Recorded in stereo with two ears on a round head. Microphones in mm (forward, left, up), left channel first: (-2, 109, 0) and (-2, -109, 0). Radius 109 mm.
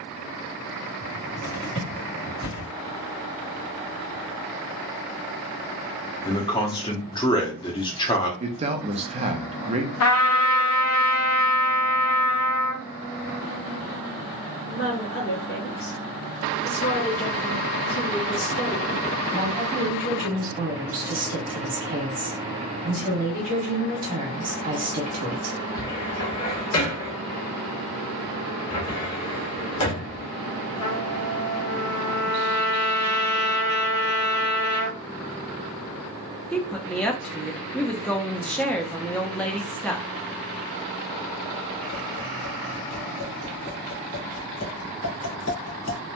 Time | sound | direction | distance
1.0 | a cupboard door | 45° left (ahead or behind) | 1.9 m
6.2 | a man speaking | 20° left (ahead or behind) | 0.7 m
8.4 | a man speaking | 25° right (ahead or behind) | 0.6 m
10.0 | a trumpet | 65° left (ahead or behind) | 0.7 m
14.7 | a woman speaking | 40° left (ahead or behind) | 1.4 m
19.3 | a woman speaking | 35° right (ahead or behind) | 1.3 m
25.8 | a cupboard door | 60° left (ahead or behind) | 1.1 m
30.8 | a trumpet | 60° left (ahead or behind) | 1.4 m
36.5 | a woman speaking | 5° left (ahead or behind) | 0.5 m
41.9 | tapping | 55° left (ahead or behind) | 1.8 m